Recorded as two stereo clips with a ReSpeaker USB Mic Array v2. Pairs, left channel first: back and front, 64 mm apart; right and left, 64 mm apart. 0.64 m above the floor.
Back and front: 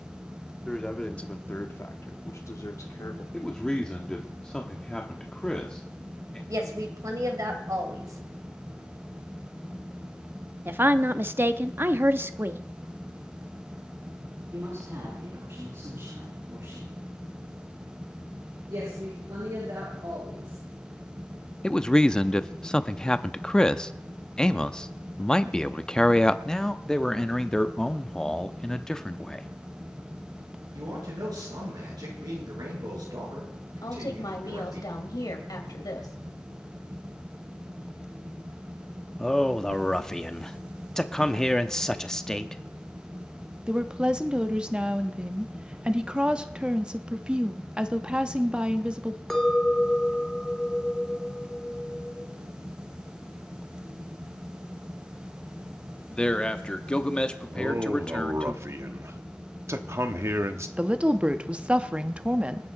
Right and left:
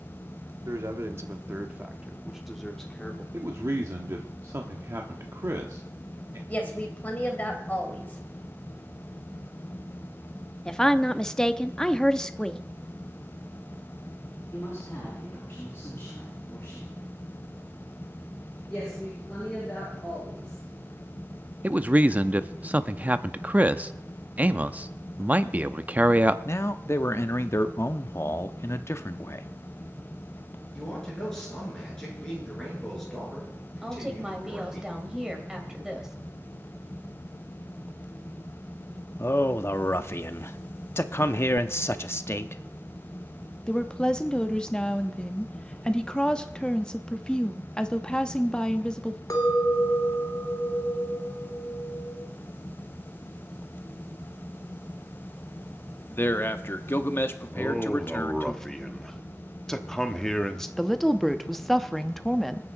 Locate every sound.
0.7 s a man speaking: 100° left, 1.6 m; by 3.2 s 165° right, 1.9 m
3.3 s a man speaking: 105° left, 1.1 m
6.5 s a woman speaking: 25° right, 3 m
10.7 s a woman speaking: 20° right, 0.6 m
14.5 s a man speaking: 40° right, 8 m
18.7 s a woman speaking: 15° right, 8.5 m
21.6 s a man speaking: 115° left, 0.6 m
26.4 s a man speaking: 100° right, 0.8 m
30.7 s a man speaking: 5° right, 8.5 m
33.8 s a woman speaking: 170° left, 3 m
39.2 s a man speaking: 100° right, 0.7 m
43.7 s a woman speaking: 45° right, 0.8 m
49.3 s a clink: 95° right, 1.6 m
56.1 s a man speaking: 115° right, 0.9 m
57.5 s a man speaking: 10° right, 1.0 m
60.8 s a woman speaking: 15° right, 0.5 m